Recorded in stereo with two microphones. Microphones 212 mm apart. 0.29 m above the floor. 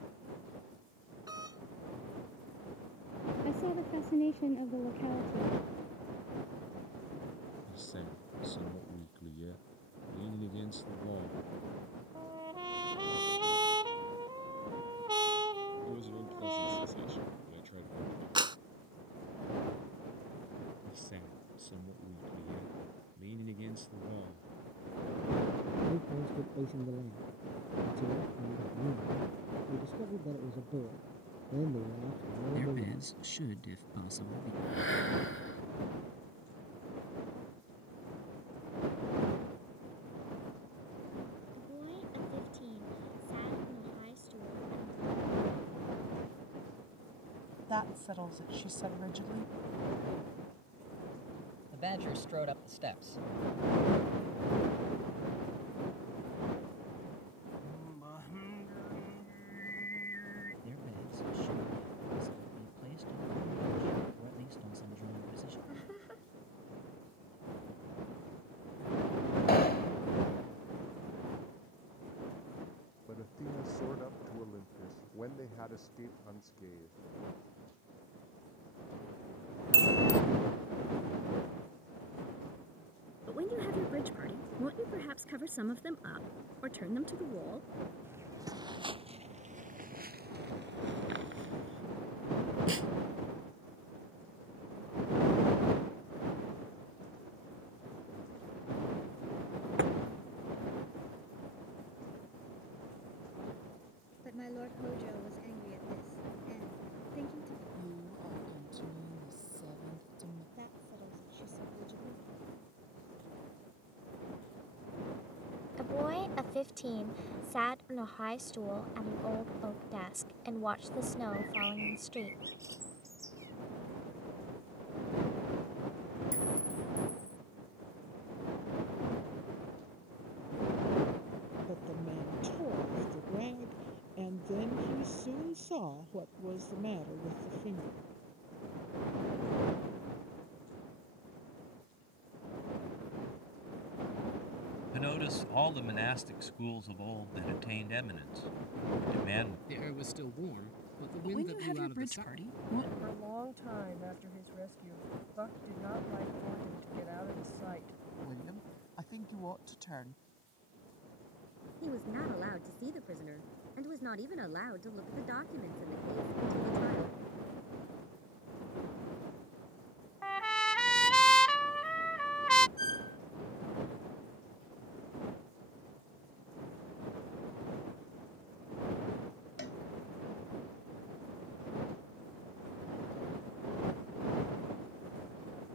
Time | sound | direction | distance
1.3 | a doorbell | 20° right (ahead or behind) | ?
3.4 | a woman speaking | 30° left (ahead or behind) | ?
7.7 | a man speaking | 65° left (ahead or behind) | ?
12.2 | a trumpet | 20° right (ahead or behind) | ?
15.9 | a man speaking | 30° right (ahead or behind) | ?
18.4 | a clap | 20° right (ahead or behind) | ?
20.9 | a man speaking | 80° right | ?
25.9 | a man speaking | 30° right (ahead or behind) | ?
32.5 | a man speaking | 60° left (ahead or behind) | ?
34.6 | breathing | 70° left (ahead or behind) | ?
41.5 | a woman speaking | 30° right (ahead or behind) | ?
47.7 | a woman speaking | 25° right (ahead or behind) | ?
51.7 | a man speaking | 35° right (ahead or behind) | ?
57.6 | singing | 10° left (ahead or behind) | ?
60.6 | a man speaking | 45° right (ahead or behind) | ?
65.7 | laughter | centre (ahead or behind) | ?
69.5 | an explosion | 45° left (ahead or behind) | ?
73.1 | a man speaking | 15° left (ahead or behind) | ?
79.7 | a chime | 15° left (ahead or behind) | ?
83.3 | a woman speaking | 10° right (ahead or behind) | ?
88.0 | footsteps | 10° right (ahead or behind) | ?
92.7 | a snare drum | 80° right | ?
99.8 | tapping | 65° right (ahead or behind) | ?
104.2 | a woman speaking | centre (ahead or behind) | ?
107.8 | a woman speaking | 20° right (ahead or behind) | ?
110.6 | a woman speaking | 50° right (ahead or behind) | ?
115.8 | a woman speaking | centre (ahead or behind) | ?
121.3 | a bird | 15° right (ahead or behind) | ?
126.3 | a clink | 60° left (ahead or behind) | ?
131.7 | a woman speaking | 30° right (ahead or behind) | ?
144.9 | a man speaking | 50° left (ahead or behind) | ?
149.7 | a man speaking | 55° left (ahead or behind) | ?
151.2 | a woman speaking | 45° left (ahead or behind) | ?
153.0 | a woman speaking | 10° right (ahead or behind) | ?
158.2 | a woman speaking | 20° left (ahead or behind) | ?
161.8 | a woman speaking | 65° right (ahead or behind) | ?
170.2 | a trumpet | 5° left (ahead or behind) | ?
172.8 | a squeak | 45° right (ahead or behind) | ?
179.6 | a cowbell | 60° left (ahead or behind) | ?